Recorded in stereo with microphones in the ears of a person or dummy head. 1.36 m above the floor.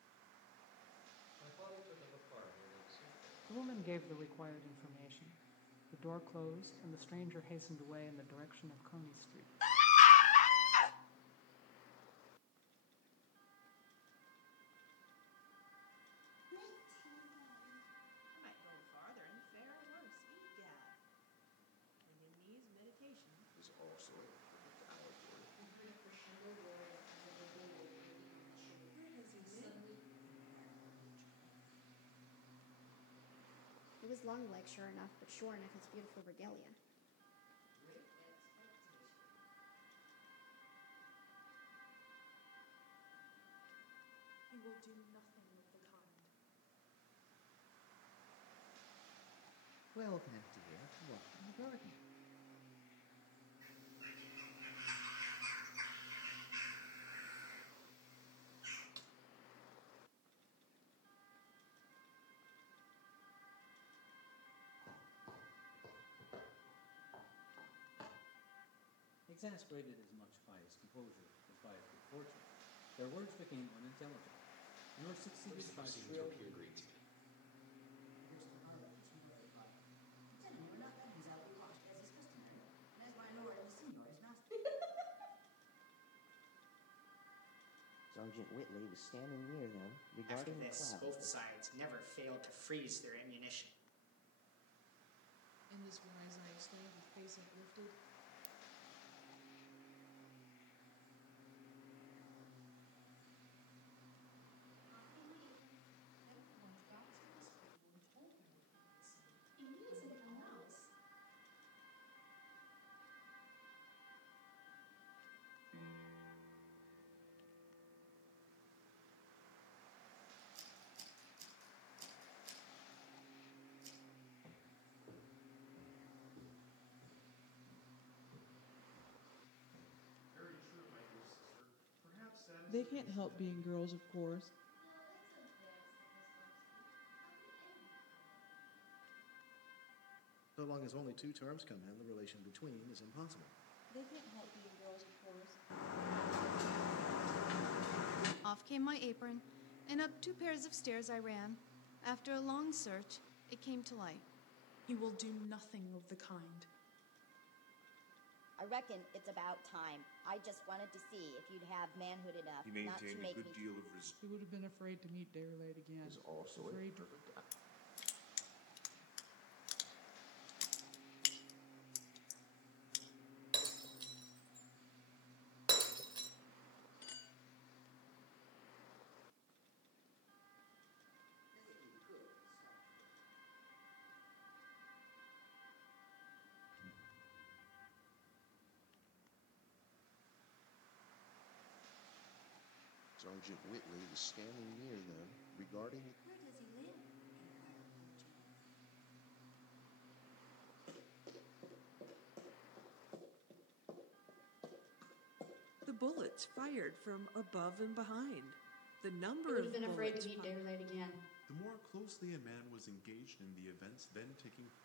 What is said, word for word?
The woman gave the required information. The door closed, and the stranger hastened away in the direction of Coney Street. Also a allegory. It was long leg, sure enough, but shorn of his beautiful regalia. I will do nothing of the kind. Well then, dear, walk in the garden. Exasperated as much by his composure as by his good fortune, their words became unintelligible, and were succeeded by shrill greetings. Gentlemen, we're not letting out washed as is customary, and as my lord and the signor is master. Sergeant Whitley was standing near them, regarding the cloud. After this, both sides never failed to freeze their ammunition. In this wise I stand with face uplifted. They can't help being girls, of course. So long as only two terms come in, the relation between is impossible. They can't help being girls, of course. Off came my apron, and up two pairs of stairs I ran. After a long search, it came to light. He will do nothing of the kind. I reckon it's about time. I just wanted to see if you'd have manhood enough he not to make me... He maintained a good deal of resistance. He would have been afraid to meet Déroulède again. Is also afraid to... Sergeant Whitley was standing near them, regarding... Where does he live? The bullets fired from above and behind. The number of bullets... He would have been afraid to meet Déroulède again. The more closely a man was engaged in the events then taking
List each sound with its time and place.
1.4 s a man speaking: 20° right (ahead or behind), 6.5 m; by 4.1 s 35° right (ahead or behind), 6.5 m
3.5 s a woman speaking: 10° left (ahead or behind), 1.1 m
9.6 s a scream: 35° left (ahead or behind), 0.6 m
16.5 s a child speaking: 85° left, 2.5 m
18.3 s a woman speaking: 85° right, 2 m
23.6 s a man speaking: 75° left (ahead or behind), 2.0 m
25.6 s a woman speaking: 65° right (ahead or behind), 4.5 m
28.9 s a woman speaking: 55° right (ahead or behind), 3.5 m
34.0 s a woman speaking: 60° left (ahead or behind), 0.8 m
37.7 s a woman speaking: 80° right, 7.5 m
44.5 s a woman speaking: 80° left, 3 m
50.0 s a man speaking: 85° left, 0.8 m
53.6 s a bird: 15° right (ahead or behind), 3 m
59.0 s a snare drum: 15° right (ahead or behind), 1.8 m
64.8 s footsteps: 25° right (ahead or behind), 6 m; by 68.1 s 20° right (ahead or behind), 8.5 m
69.3 s a man speaking: 25° left (ahead or behind), 1.5 m
75.5 s a man speaking: 5° right (ahead or behind), 4.5 m
78.2 s a man speaking: 90° right, 7.5 m
84.5 s a giggle: 15° right (ahead or behind), 4.5 m
88.1 s a man speaking: 30° left (ahead or behind), 0.7 m
90.3 s a man speaking: 75° right (ahead or behind), 2.5 m
95.7 s a woman speaking: 55° right (ahead or behind), 1.7 m
98.4 s a ringtone: 45° right (ahead or behind), 0.8 m
104.9 s a woman speaking: 40° right (ahead or behind), 7.5 m
106.3 s a woman speaking: 50° right (ahead or behind), 7.5 m
109.6 s a woman speaking: 70° right (ahead or behind), 7.5 m
115.7 s a piano: 70° right (ahead or behind), 4 m
120.4 s scissors: 80° right, 5.5 m
124.4 s footsteps: 20° right (ahead or behind), 3 m; by 130.0 s 75° right (ahead or behind), 5.5 m
130.3 s a man speaking: 10° right (ahead or behind), 10 m
132.7 s a woman speaking: 35° left (ahead or behind), 0.6 m
134.7 s a woman speaking: 80° right, 8 m
140.6 s a man speaking: 60° left (ahead or behind), 0.9 m
143.9 s a woman speaking: 30° left (ahead or behind), 3 m
145.7 s a sliding door: 70° left (ahead or behind), 1.3 m
148.4 s a woman speaking: 60° left (ahead or behind), 0.5 m
154.9 s a woman speaking: 60° left (ahead or behind), 1.1 m
158.6 s a woman speaking: 30° right (ahead or behind), 0.5 m
162.6 s a man speaking: 50° right (ahead or behind), 1.4 m
164.2 s a woman speaking: 55° right (ahead or behind), 0.5 m
166.0 s a man speaking: 25° right (ahead or behind), 1.5 m
167.5 s crushing: 50° left (ahead or behind), 0.8 m
173.5 s breaking glass: 25° right (ahead or behind), 1.9 m
177.0 s a clink: 15° left (ahead or behind), 1.8 m
181.6 s a man speaking: 80° right, 3.5 m
186.7 s an explosion: 35° right (ahead or behind), 9.5 m
193.2 s a man speaking: 25° left (ahead or behind), 0.8 m
196.2 s a woman speaking: 80° left, 2.5 m
200.9 s running footsteps: 45° right (ahead or behind), 5.5 m; by 206.7 s 30° left (ahead or behind), 4 m
205.9 s a woman speaking: 55° right (ahead or behind), 0.5 m
209.5 s a woman speaking: 10° left (ahead or behind), 5.5 m
211.5 s a man speaking: 70° left (ahead or behind), 1.1 m